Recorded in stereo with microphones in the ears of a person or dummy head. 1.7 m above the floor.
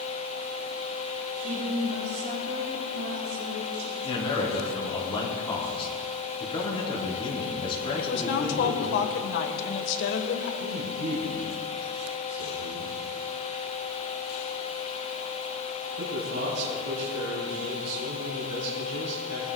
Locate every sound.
1.4 s a woman speaking: 50° right (ahead or behind), 2.5 m; by 3.9 s 45° right (ahead or behind), 5 m
4.0 s a man speaking: 30° left (ahead or behind), 3 m
8.0 s a woman speaking: 60° left (ahead or behind), 1.3 m
10.6 s a man speaking: 45° right (ahead or behind), 1.5 m
16.0 s a man speaking: 60° right (ahead or behind), 4 m